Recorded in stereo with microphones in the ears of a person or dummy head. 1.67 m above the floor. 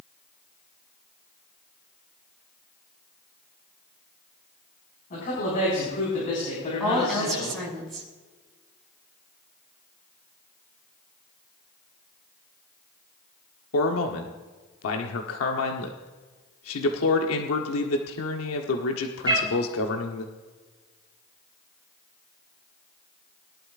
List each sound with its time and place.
5.1 s a man speaking: 50° left (ahead or behind), 5.5 m; by 7.6 s 45° left (ahead or behind), 3.5 m
6.8 s a woman speaking: 10° left (ahead or behind), 6.5 m
13.7 s a man speaking: 85° left, 1.1 m
19.2 s a cat meowing: 15° right (ahead or behind), 1.7 m